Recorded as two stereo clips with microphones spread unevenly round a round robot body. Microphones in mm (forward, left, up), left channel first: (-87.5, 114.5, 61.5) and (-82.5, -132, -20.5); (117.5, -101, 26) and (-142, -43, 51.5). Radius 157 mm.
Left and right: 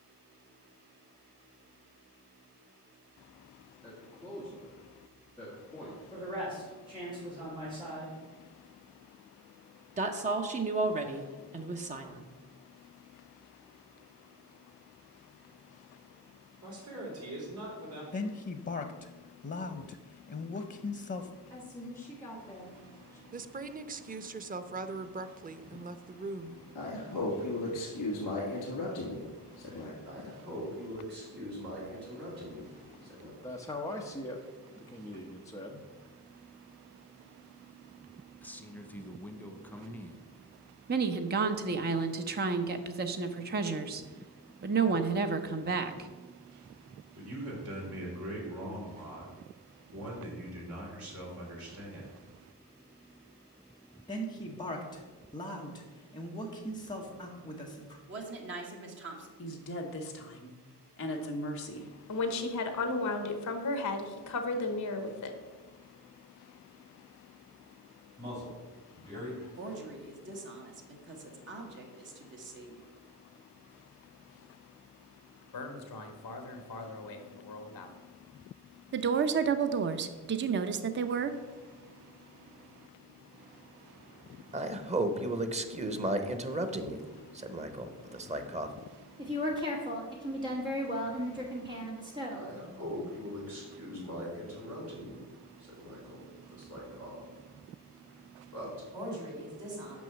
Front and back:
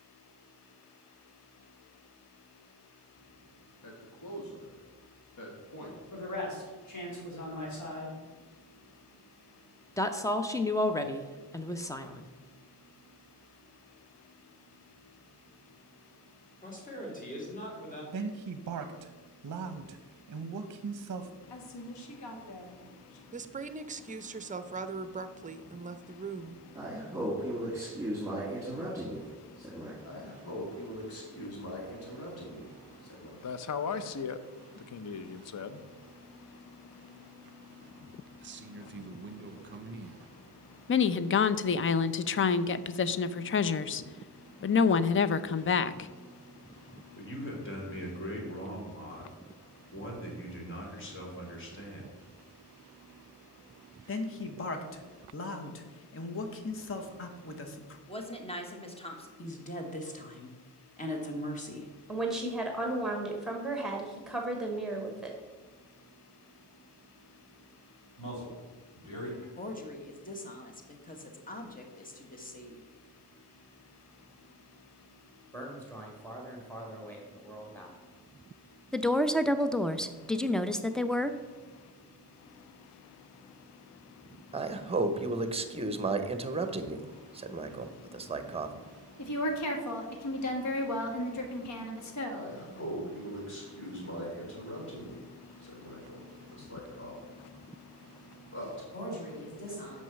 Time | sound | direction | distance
3.8 | a man speaking | straight ahead | 1.4 m
6.1 | a man speaking | 20° right | 3 m
10.0 | a woman speaking | 80° right | 0.6 m
16.6 | a man speaking | 70° right | 3.5 m
18.1 | a man speaking | 150° left | 0.6 m
21.5 | a woman speaking | 5° left | 1.3 m
23.3 | a woman speaking | 130° right | 0.6 m
26.8 | a man speaking | 85° left | 2.5 m
30.1 | a man speaking | 40° right | 2.5 m
33.4 | a man speaking | 5° left | 0.6 m
38.4 | a man speaking | 165° right | 0.9 m
40.9 | a woman speaking | 50° right | 0.5 m
47.1 | a man speaking | 55° right | 2.5 m
54.1 | a man speaking | 5° left | 1.1 m
58.1 | a woman speaking | 75° right | 1.5 m
59.4 | a woman speaking | 40° left | 1.1 m
62.1 | a woman speaking | 75° left | 1.1 m
68.2 | a man speaking | 25° right | 4.5 m
69.6 | a woman speaking | 65° right | 1.4 m
75.5 | a man speaking | 70° left | 1.3 m
78.9 | a woman speaking | 95° right | 0.5 m
84.5 | a man speaking | 125° right | 0.9 m
89.2 | a woman speaking | 20° right | 1.5 m
92.3 | a man speaking | 55° right | 4.5 m
98.9 | a woman speaking | 65° right | 4 m